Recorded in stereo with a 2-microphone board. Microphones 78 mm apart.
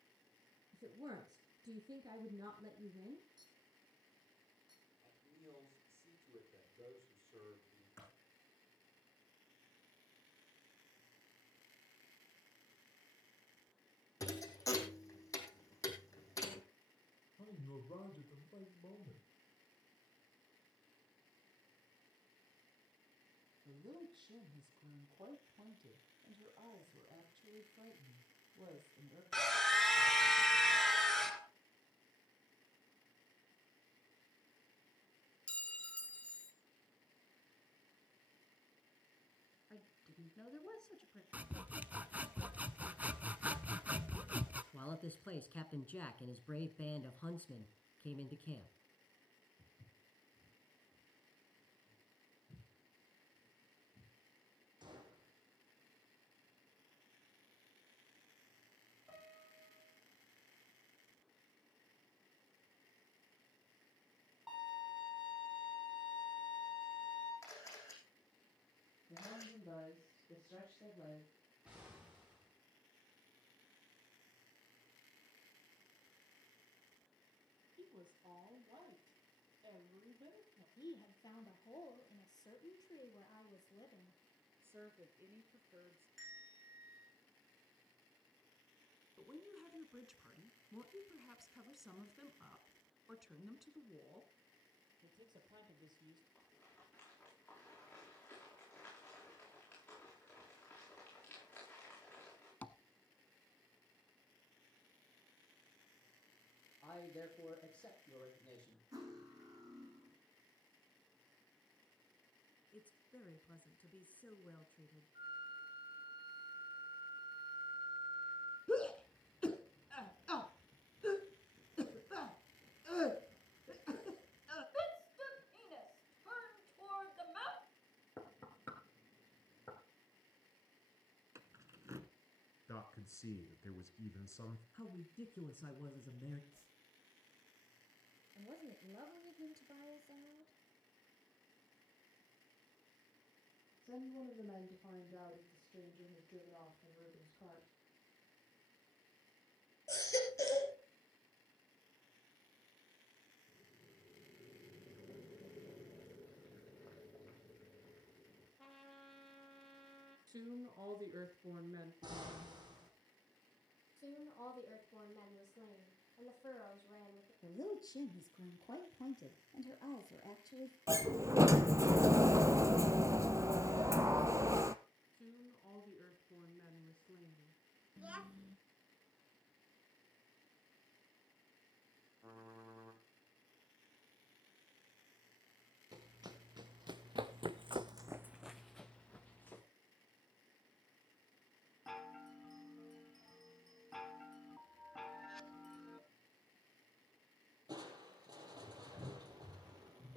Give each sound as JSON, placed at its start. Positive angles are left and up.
{"t": 0.7, "sound": "a woman speaking", "side_deg": -55, "distance_m": 2.0}
{"t": 3.4, "sound": "a clink", "side_deg": -65, "distance_m": 4.0}
{"t": 5.0, "sound": "a man speaking", "side_deg": -30, "distance_m": 8.0}
{"t": 8.0, "sound": "a clap", "side_deg": 35, "distance_m": 7.5}
{"t": 14.2, "sound": "a thud", "side_deg": 40, "distance_m": 2.0}
{"t": 17.4, "sound": "a man speaking", "side_deg": 65, "distance_m": 3.0}
{"t": 23.6, "sound": "a woman speaking", "side_deg": -75, "distance_m": 4.5}
{"t": 29.3, "sound": "a scream", "side_deg": 5, "distance_m": 2.5}
{"t": 35.5, "sound": "a clink", "side_deg": 15, "distance_m": 1.1}
{"t": 39.7, "sound": "a woman speaking", "side_deg": 10, "distance_m": 1.4}
{"t": 41.3, "sound": "sawing", "side_deg": -20, "distance_m": 0.6}
{"t": 44.7, "sound": "a man speaking", "side_deg": 20, "distance_m": 1.4}
{"t": 49.6, "sound": "footsteps", "side_deg": 35, "distance_m": 7.0}
{"t": 54.8, "sound": "a gunshot", "side_deg": -65, "distance_m": 3.0}
{"t": 59.1, "sound": "a piano", "side_deg": -10, "distance_m": 7.5}
{"t": 64.5, "sound": "a violin", "side_deg": -5, "distance_m": 5.0}
{"t": 67.4, "sound": "a camera shutter", "side_deg": 35, "distance_m": 5.0}
{"t": 69.1, "sound": "a woman speaking", "side_deg": 10, "distance_m": 8.5}
{"t": 71.7, "sound": "an explosion", "side_deg": -10, "distance_m": 5.0}
{"t": 77.8, "sound": "a woman speaking", "side_deg": -70, "distance_m": 4.5}
{"t": 80.8, "sound": "a woman speaking", "side_deg": 50, "distance_m": 3.0}
{"t": 84.6, "sound": "a woman speaking", "side_deg": -30, "distance_m": 2.5}
{"t": 86.2, "sound": "a bell", "side_deg": 0, "distance_m": 9.0}
{"t": 89.2, "sound": "a woman speaking", "side_deg": -5, "distance_m": 1.6}
{"t": 95.0, "sound": "a man speaking", "side_deg": -60, "distance_m": 3.5}
{"t": 96.3, "sound": "a rattle", "side_deg": 20, "distance_m": 9.5}
{"t": 102.6, "sound": "tapping", "side_deg": 20, "distance_m": 0.8}
{"t": 106.8, "sound": "a man speaking", "side_deg": 15, "distance_m": 7.5}
{"t": 108.9, "sound": "cutlery clinking", "side_deg": -45, "distance_m": 5.0}
{"t": 112.7, "sound": "a woman speaking", "side_deg": 20, "distance_m": 1.5}
{"t": 115.2, "sound": "a flute", "side_deg": -75, "distance_m": 3.5}
{"t": 118.7, "sound": "a shout", "side_deg": 15, "distance_m": 1.2}
{"t": 124.7, "sound": "a shout", "side_deg": 5, "distance_m": 1.6}
{"t": 128.2, "sound": "knocking", "side_deg": 25, "distance_m": 2.5}
{"t": 131.3, "sound": "keys jangling", "side_deg": -40, "distance_m": 1.0}
{"t": 132.7, "sound": "a man speaking", "side_deg": 35, "distance_m": 1.8}
{"t": 134.7, "sound": "a man speaking", "side_deg": 25, "distance_m": 1.4}
{"t": 136.5, "sound": "a whoosh", "side_deg": 25, "distance_m": 9.0}
{"t": 138.3, "sound": "a woman speaking", "side_deg": -50, "distance_m": 2.0}
{"t": 143.8, "sound": "a woman speaking", "side_deg": 15, "distance_m": 8.5}
{"t": 149.9, "sound": "a baby crying", "side_deg": 40, "distance_m": 3.0}
{"t": 153.5, "sound": "boiling", "side_deg": 20, "distance_m": 5.0}
{"t": 158.6, "sound": "a trumpet", "side_deg": 5, "distance_m": 1.6}
{"t": 160.3, "sound": "a woman speaking", "side_deg": -50, "distance_m": 2.0}
{"t": 162.0, "sound": "an explosion", "side_deg": -60, "distance_m": 5.0}
{"t": 164.0, "sound": "a woman speaking", "side_deg": 30, "distance_m": 5.5}
{"t": 167.4, "sound": "a woman speaking", "side_deg": 50, "distance_m": 2.5}
{"t": 170.9, "sound": "a sliding door", "side_deg": -40, "distance_m": 0.6}
{"t": 175.1, "sound": "a woman speaking", "side_deg": 15, "distance_m": 1.3}
{"t": 178.0, "sound": "a child speaking", "side_deg": -15, "distance_m": 1.0}
{"t": 182.2, "sound": "typing on a keyboard", "side_deg": -30, "distance_m": 3.5}
{"t": 185.9, "sound": "running footsteps", "side_deg": -55, "distance_m": 2.0}
{"t": 191.9, "sound": "a chime", "side_deg": 5, "distance_m": 0.9}
{"t": 197.7, "sound": "crushing", "side_deg": -55, "distance_m": 3.0}